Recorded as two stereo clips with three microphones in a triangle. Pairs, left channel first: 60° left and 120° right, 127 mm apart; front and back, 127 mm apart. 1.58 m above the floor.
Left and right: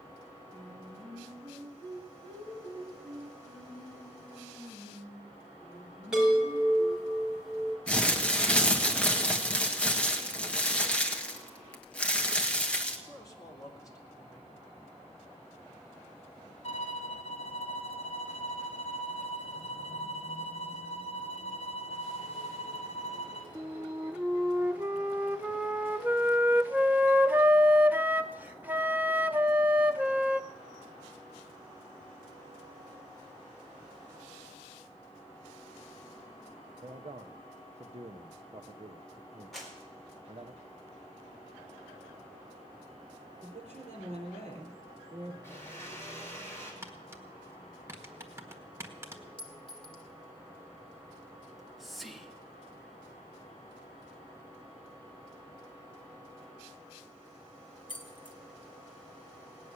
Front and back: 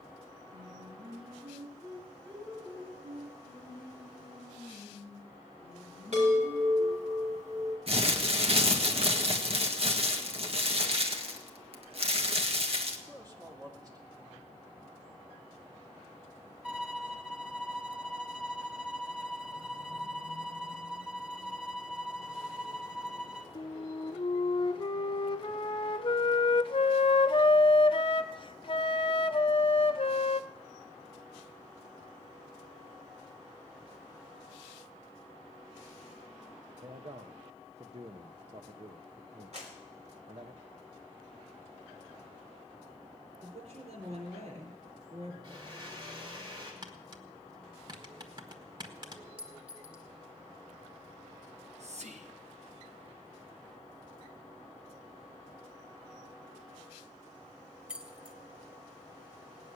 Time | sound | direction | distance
0.5 | singing | 125° left | 6 m
6.1 | a chime | 155° left | 7 m
7.9 | crumpling | 140° left | 1.6 m
13.1 | a man speaking | 120° left | 3 m
16.6 | a violin | 95° left | 1.7 m
23.6 | a flute | 45° right | 0.7 m
36.8 | a man speaking | 150° right | 0.8 m
39.5 | a clap | 150° left | 4 m
43.4 | a woman speaking | 150° right | 5 m
45.4 | a blender | 130° left | 3.5 m
46.8 | tapping | 175° right | 1.4 m
49.4 | a clink | 100° left | 2 m
51.5 | whispering | 150° left | 1.5 m
57.9 | keys jangling | 100° left | 1.1 m